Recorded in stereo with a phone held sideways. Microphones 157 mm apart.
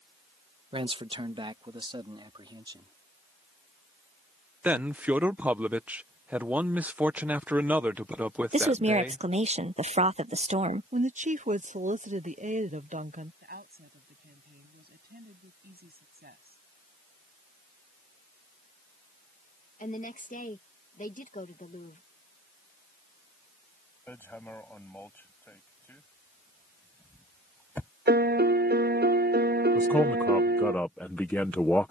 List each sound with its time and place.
0.7 s a man speaking: 35° right (ahead or behind); by 3.0 s 30° right (ahead or behind)
4.6 s a man speaking: 10° right (ahead or behind)
8.5 s a woman speaking: 45° right (ahead or behind)
10.9 s a woman speaking: 50° right (ahead or behind)
13.4 s a woman speaking: 80° right
19.8 s a woman speaking: 55° left (ahead or behind)
24.1 s hammering: 15° left (ahead or behind)
28.1 s a piano: 85° right
29.8 s a man speaking: 10° left (ahead or behind)